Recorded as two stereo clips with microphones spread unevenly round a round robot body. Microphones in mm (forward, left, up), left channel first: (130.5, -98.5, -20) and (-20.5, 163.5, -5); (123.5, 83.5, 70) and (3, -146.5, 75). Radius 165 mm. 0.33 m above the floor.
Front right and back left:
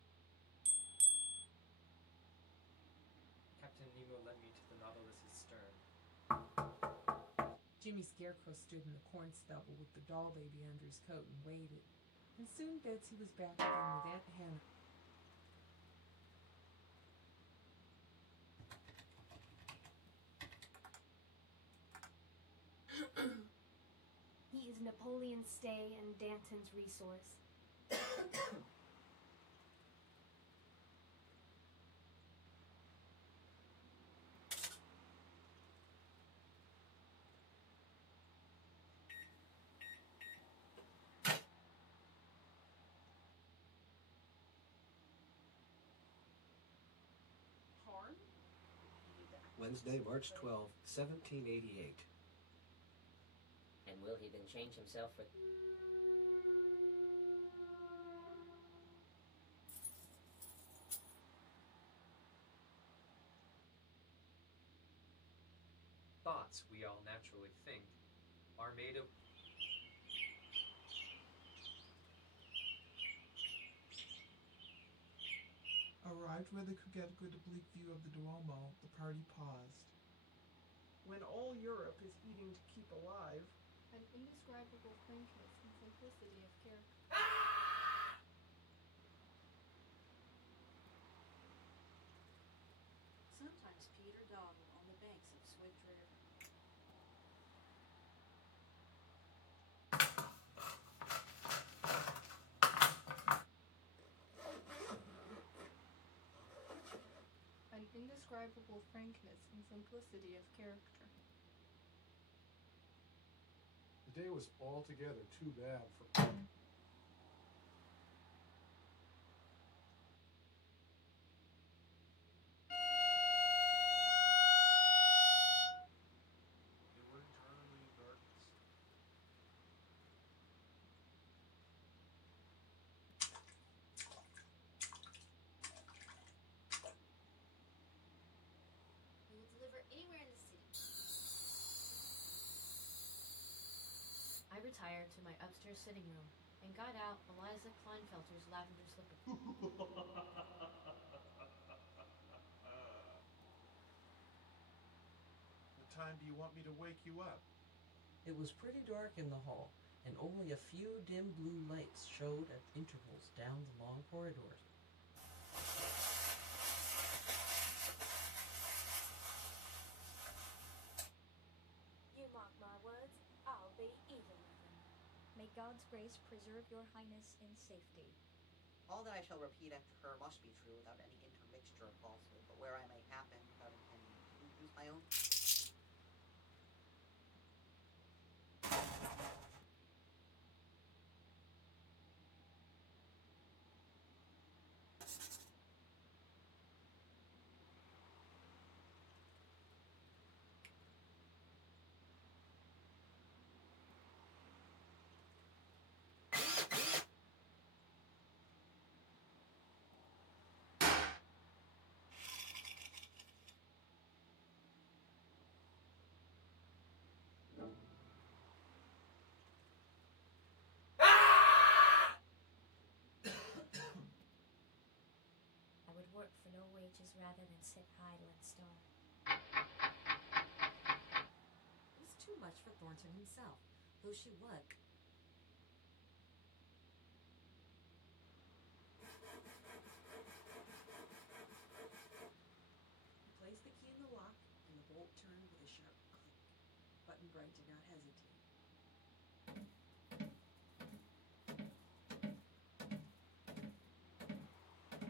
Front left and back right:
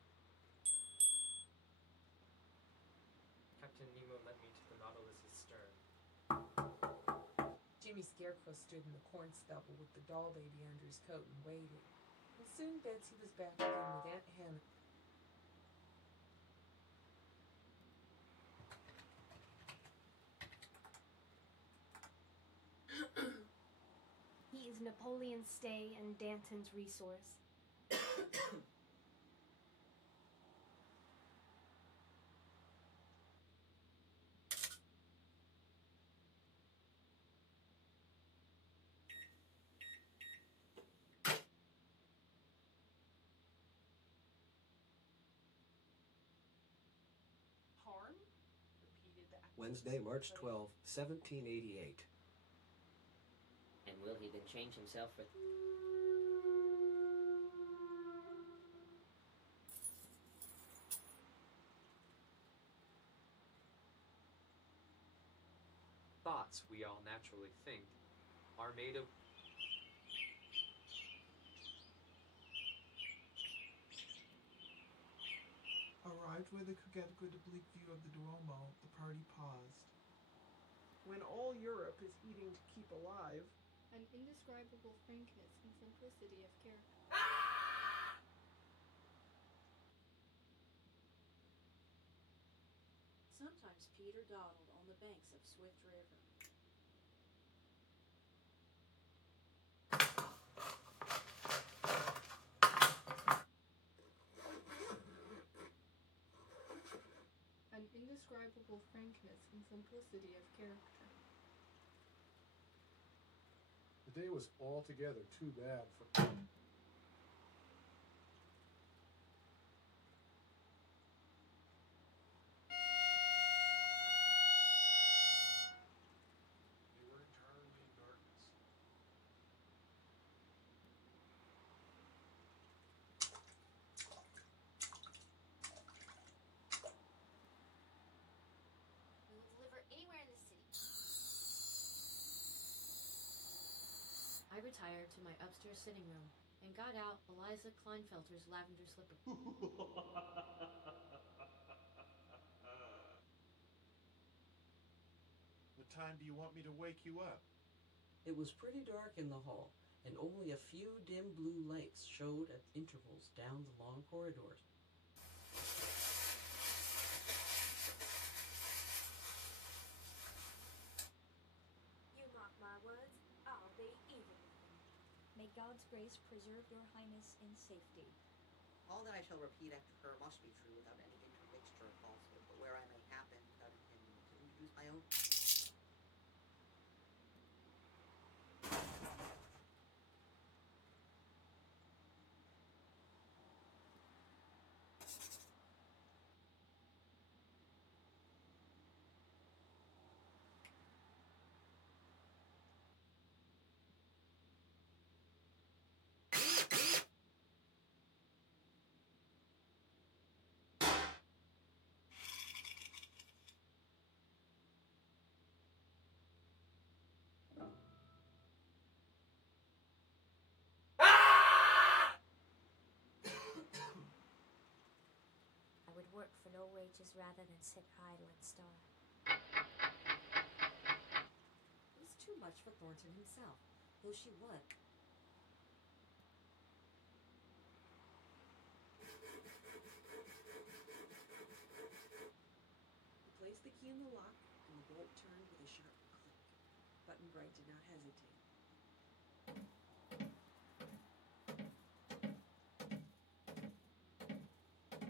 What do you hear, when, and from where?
0.7 s a bell: 175° left, 0.7 m
3.6 s a man speaking: 20° right, 1.9 m
6.3 s knocking: 15° left, 0.8 m
7.8 s a woman speaking: 170° left, 1.7 m
13.6 s a snare drum: 100° left, 0.8 m
18.6 s typing on a keyboard: 160° left, 1.1 m
20.7 s tapping: 175° left, 0.7 m
22.9 s throat clearing: 55° left, 1.9 m
24.5 s a woman speaking: 140° left, 0.8 m
27.9 s a cough: 135° right, 1.1 m
34.5 s a camera shutter: 150° right, 0.8 m
39.1 s a microwave: 75° right, 0.7 m
41.2 s a clap: 65° left, 1.7 m
47.8 s a woman speaking: 150° left, 1.5 m
49.6 s a man speaking: 45° right, 1.1 m
53.9 s a man speaking: 115° right, 1.0 m
55.3 s a clunk: 100° right, 1.1 m
59.7 s keys jangling: 115° right, 1.3 m
66.2 s a man speaking: 25° right, 1.4 m
69.2 s a bird: 50° left, 1.1 m
76.0 s a woman speaking: 165° left, 1.7 m
81.0 s a woman speaking: 170° left, 0.8 m
83.9 s a woman speaking: 95° right, 1.0 m
87.1 s a scream: 75° left, 1.7 m
93.3 s a woman speaking: 175° left, 1.1 m
96.4 s a finger snap: 105° left, 1.1 m
99.9 s scissors: 25° right, 0.7 m
104.0 s a zipper: 25° left, 1.3 m
107.7 s a woman speaking: 25° left, 1.6 m
114.1 s a man speaking: straight ahead, 1.6 m
116.1 s a door slam: 100° right, 1.5 m
122.7 s a violin: 5° left, 0.6 m
126.9 s a man speaking: 115° right, 1.7 m
133.2 s a splash: 40° right, 0.8 m
139.3 s a woman speaking: 20° right, 1.8 m
140.7 s laughter: 10° right, 1.9 m
144.5 s a woman speaking: 150° right, 1.1 m
149.3 s laughter: 55° right, 1.1 m
155.8 s a man speaking: 95° right, 1.0 m
158.2 s a woman speaking: 175° left, 1.3 m
165.2 s crumpling: 65° left, 1.7 m
172.1 s a woman speaking: 60° left, 1.6 m
175.3 s a woman speaking: 25° left, 0.9 m
178.9 s a man speaking: 30° left, 1.2 m
185.1 s crumpling: 15° right, 1.2 m
188.6 s an explosion: 155° left, 0.6 m
195.0 s writing: 70° left, 0.8 m
200.6 s a finger snap: 130° left, 0.8 m
206.3 s a drill: 155° right, 0.6 m
210.8 s a gunshot: 165° left, 0.9 m
212.1 s a whoosh: 55° left, 0.7 m
217.5 s a piano: 145° left, 1.3 m
221.0 s a scream: 30° right, 1.4 m
223.2 s a cough: 165° left, 1.7 m
225.9 s a woman speaking: 10° right, 1.0 m
229.3 s ticking: 85° right, 1.6 m
232.0 s a woman speaking: 100° left, 1.0 m
234.7 s a finger snap: 40° left, 0.7 m
239.0 s sawing: 135° right, 1.2 m
243.3 s a woman speaking: 95° right, 1.1 m
249.5 s a rattle: 95° left, 1.7 m